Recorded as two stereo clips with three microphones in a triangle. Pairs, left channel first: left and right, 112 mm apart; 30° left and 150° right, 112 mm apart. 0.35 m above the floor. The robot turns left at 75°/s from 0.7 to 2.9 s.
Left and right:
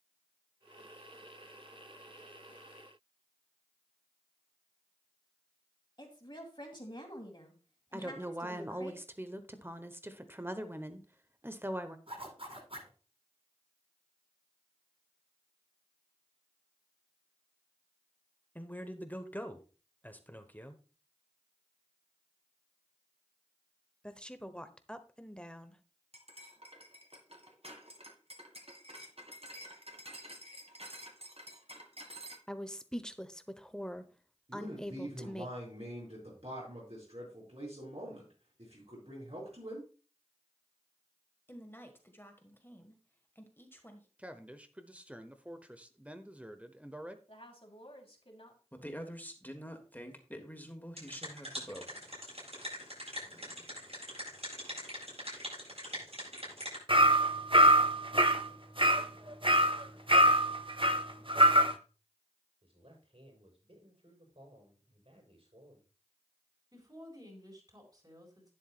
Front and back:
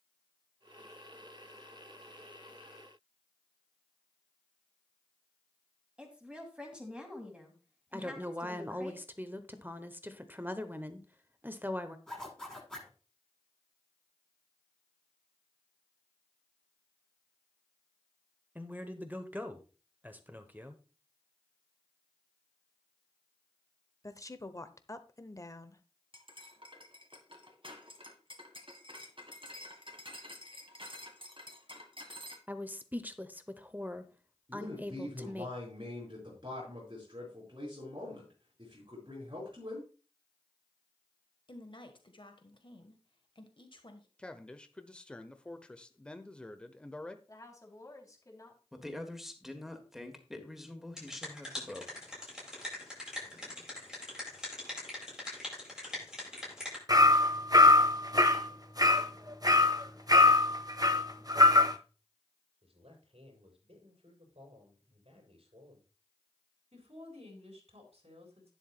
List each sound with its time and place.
6.0 s a woman speaking: 130° left, 2.5 m
7.9 s a woman speaking: 115° right, 0.9 m
12.1 s a zipper: 55° right, 9.5 m
18.6 s a man speaking: 150° left, 1.0 m
24.0 s a woman speaking: 20° left, 0.9 m
26.1 s cutlery clinking: 115° right, 1.9 m
32.5 s a woman speaking: 160° left, 0.9 m
34.5 s a man speaking: 110° right, 5 m
41.5 s a woman speaking: 30° left, 1.4 m
44.2 s a man speaking: 30° right, 0.8 m
47.3 s a woman speaking: 85° left, 2.5 m
48.7 s a man speaking: 125° left, 1.5 m
51.0 s a finger snap: 65° right, 8.5 m
56.9 s hammering: 105° right, 1.0 m
62.6 s a man speaking: 120° right, 7.5 m
66.7 s a woman speaking: 140° right, 4 m